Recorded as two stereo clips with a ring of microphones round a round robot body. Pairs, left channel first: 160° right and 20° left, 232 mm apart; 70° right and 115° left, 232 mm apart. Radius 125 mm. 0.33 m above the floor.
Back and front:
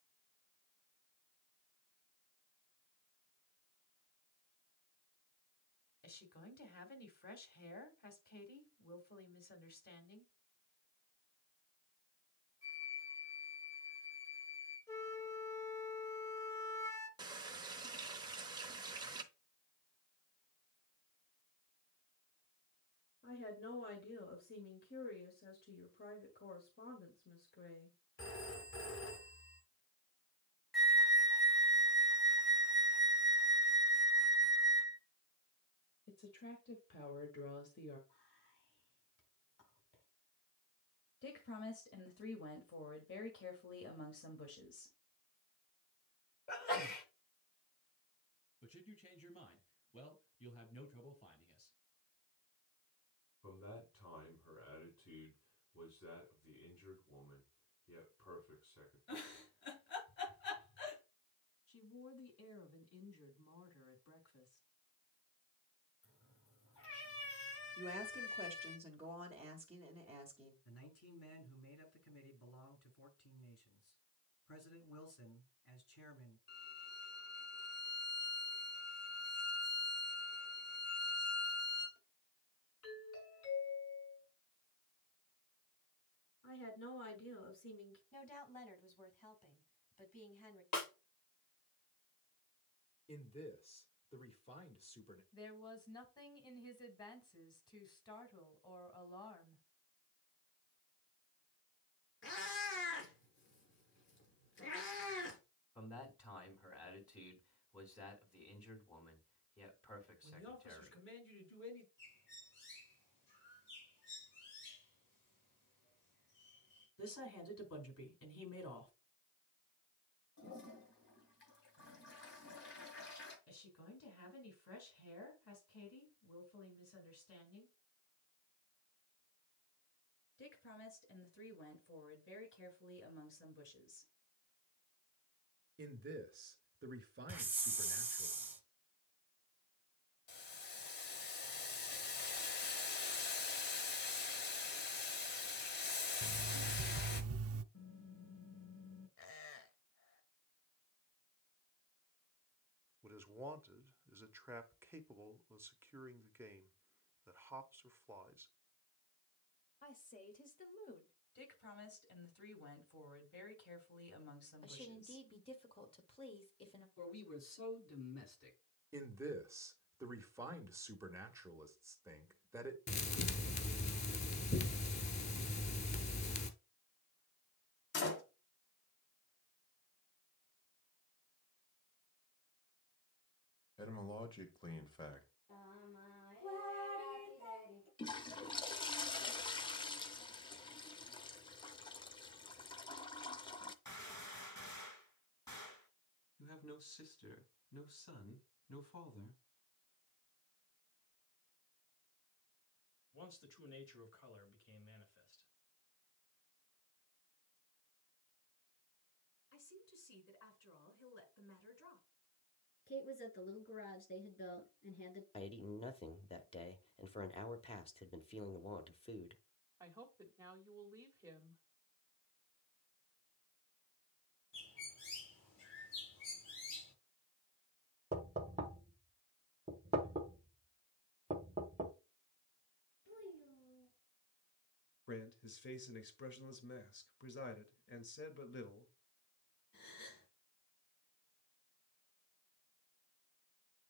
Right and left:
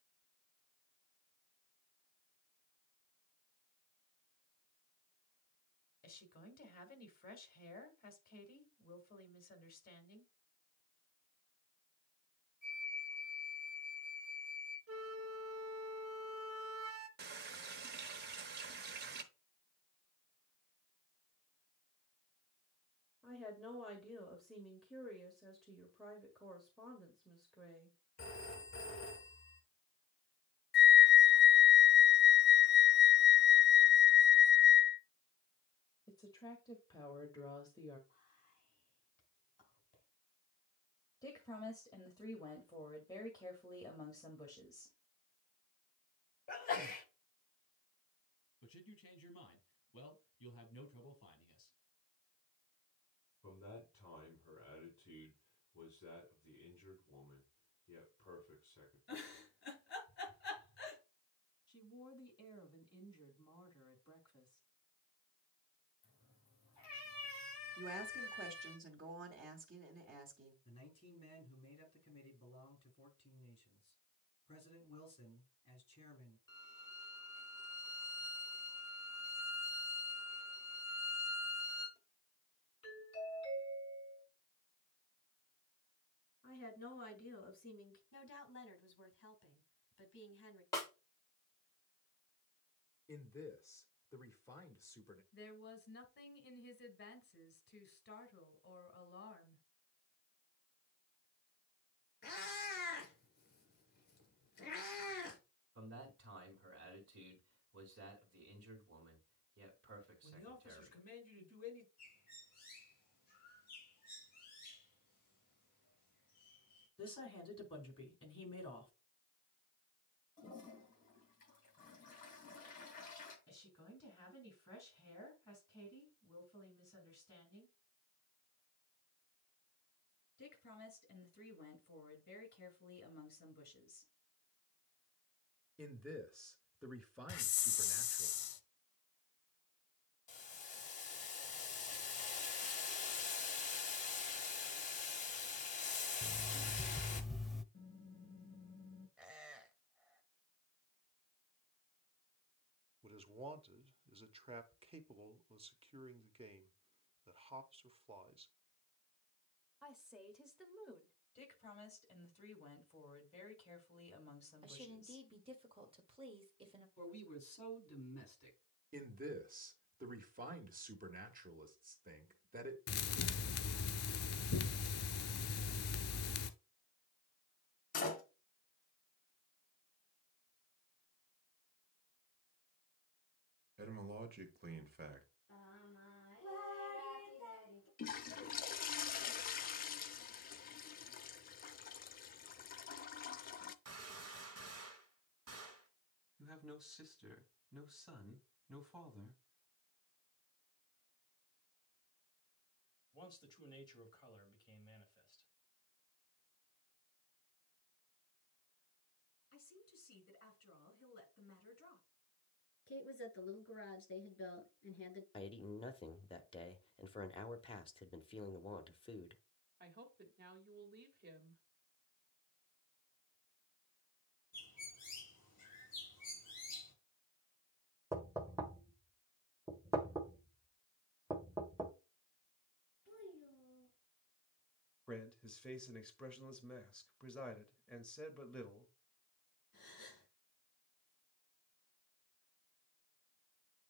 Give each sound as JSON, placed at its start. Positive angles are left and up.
{"t": 6.0, "sound": "a woman speaking", "azimuth_deg": -115, "distance_m": 1.8}
{"t": 12.6, "sound": "a flute", "azimuth_deg": -125, "distance_m": 2.5}
{"t": 14.9, "sound": "a flute", "azimuth_deg": 125, "distance_m": 1.0}
{"t": 17.2, "sound": "a running tap", "azimuth_deg": 90, "distance_m": 1.1}
{"t": 23.2, "sound": "a woman speaking", "azimuth_deg": -155, "distance_m": 1.8}
{"t": 28.2, "sound": "a phone ringing", "azimuth_deg": -120, "distance_m": 3.0}
{"t": 30.7, "sound": "a flute", "azimuth_deg": -70, "distance_m": 0.6}
{"t": 36.1, "sound": "a woman speaking", "azimuth_deg": -135, "distance_m": 1.4}
{"t": 38.1, "sound": "whispering", "azimuth_deg": -120, "distance_m": 3.5}
{"t": 41.2, "sound": "a woman speaking", "azimuth_deg": -140, "distance_m": 1.5}
{"t": 46.5, "sound": "a sneeze", "azimuth_deg": -115, "distance_m": 2.5}
{"t": 48.6, "sound": "a man speaking", "azimuth_deg": -95, "distance_m": 3.5}
{"t": 53.4, "sound": "a man speaking", "azimuth_deg": -130, "distance_m": 4.5}
{"t": 59.1, "sound": "a giggle", "azimuth_deg": -115, "distance_m": 5.5}
{"t": 61.7, "sound": "a woman speaking", "azimuth_deg": -140, "distance_m": 3.0}
{"t": 66.0, "sound": "a cat meowing", "azimuth_deg": -125, "distance_m": 6.0}
{"t": 67.8, "sound": "a woman speaking", "azimuth_deg": 100, "distance_m": 1.7}
{"t": 70.7, "sound": "a man speaking", "azimuth_deg": -135, "distance_m": 5.0}
{"t": 76.5, "sound": "a violin", "azimuth_deg": -140, "distance_m": 1.6}
{"t": 82.8, "sound": "a doorbell", "azimuth_deg": -135, "distance_m": 5.0}
{"t": 86.4, "sound": "a woman speaking", "azimuth_deg": -120, "distance_m": 3.5}
{"t": 88.1, "sound": "a woman speaking", "azimuth_deg": -100, "distance_m": 2.5}
{"t": 90.7, "sound": "a snare drum", "azimuth_deg": -145, "distance_m": 3.0}
{"t": 93.1, "sound": "a man speaking", "azimuth_deg": -130, "distance_m": 1.6}
{"t": 95.3, "sound": "a woman speaking", "azimuth_deg": -90, "distance_m": 1.9}
{"t": 102.2, "sound": "a cat meowing", "azimuth_deg": -120, "distance_m": 2.5}
{"t": 105.8, "sound": "a man speaking", "azimuth_deg": 135, "distance_m": 2.5}
{"t": 110.2, "sound": "a man speaking", "azimuth_deg": -120, "distance_m": 4.5}
{"t": 112.0, "sound": "a bird", "azimuth_deg": -120, "distance_m": 4.5}
{"t": 117.0, "sound": "a woman speaking", "azimuth_deg": -135, "distance_m": 4.0}
{"t": 120.4, "sound": "a toilet flushing", "azimuth_deg": -120, "distance_m": 3.0}
{"t": 123.5, "sound": "a woman speaking", "azimuth_deg": -135, "distance_m": 4.5}
{"t": 130.4, "sound": "a woman speaking", "azimuth_deg": -115, "distance_m": 4.5}
{"t": 135.8, "sound": "a man speaking", "azimuth_deg": 35, "distance_m": 1.7}
{"t": 137.3, "sound": "a hiss", "azimuth_deg": -60, "distance_m": 0.7}
{"t": 140.3, "sound": "boiling", "azimuth_deg": -120, "distance_m": 1.3}
{"t": 146.2, "sound": "an alarm clock", "azimuth_deg": 20, "distance_m": 0.5}
{"t": 147.7, "sound": "typing on a keyboard", "azimuth_deg": -125, "distance_m": 5.5}
{"t": 149.2, "sound": "a squeak", "azimuth_deg": -160, "distance_m": 1.1}
{"t": 153.0, "sound": "a man speaking", "azimuth_deg": 90, "distance_m": 0.9}
{"t": 159.8, "sound": "a woman speaking", "azimuth_deg": -160, "distance_m": 1.7}
{"t": 161.3, "sound": "a woman speaking", "azimuth_deg": -125, "distance_m": 2.5}
{"t": 164.6, "sound": "a woman speaking", "azimuth_deg": 160, "distance_m": 1.6}
{"t": 167.0, "sound": "a man speaking", "azimuth_deg": -130, "distance_m": 4.0}
{"t": 168.9, "sound": "a man speaking", "azimuth_deg": 95, "distance_m": 1.5}
{"t": 172.9, "sound": "a thud", "azimuth_deg": -95, "distance_m": 0.9}
{"t": 177.9, "sound": "a door slam", "azimuth_deg": -120, "distance_m": 1.7}
{"t": 183.8, "sound": "a man speaking", "azimuth_deg": 140, "distance_m": 1.4}
{"t": 185.5, "sound": "singing", "azimuth_deg": -105, "distance_m": 4.5}
{"t": 188.0, "sound": "a toilet flushing", "azimuth_deg": -95, "distance_m": 0.6}
{"t": 193.8, "sound": "a gunshot", "azimuth_deg": 125, "distance_m": 2.5}
{"t": 196.4, "sound": "a man speaking", "azimuth_deg": -160, "distance_m": 3.0}
{"t": 203.1, "sound": "a man speaking", "azimuth_deg": -135, "distance_m": 3.0}
{"t": 209.5, "sound": "a woman speaking", "azimuth_deg": -115, "distance_m": 4.5}
{"t": 212.9, "sound": "a woman speaking", "azimuth_deg": -105, "distance_m": 5.5}
{"t": 215.3, "sound": "a man speaking", "azimuth_deg": -115, "distance_m": 1.0}
{"t": 219.8, "sound": "a woman speaking", "azimuth_deg": 95, "distance_m": 1.7}
{"t": 224.5, "sound": "a bird", "azimuth_deg": -125, "distance_m": 5.0}
{"t": 228.1, "sound": "knocking", "azimuth_deg": 45, "distance_m": 1.3}
{"t": 233.1, "sound": "a child speaking", "azimuth_deg": -115, "distance_m": 4.0}
{"t": 235.1, "sound": "a man speaking", "azimuth_deg": -150, "distance_m": 1.3}
{"t": 239.7, "sound": "a gasp", "azimuth_deg": -110, "distance_m": 5.0}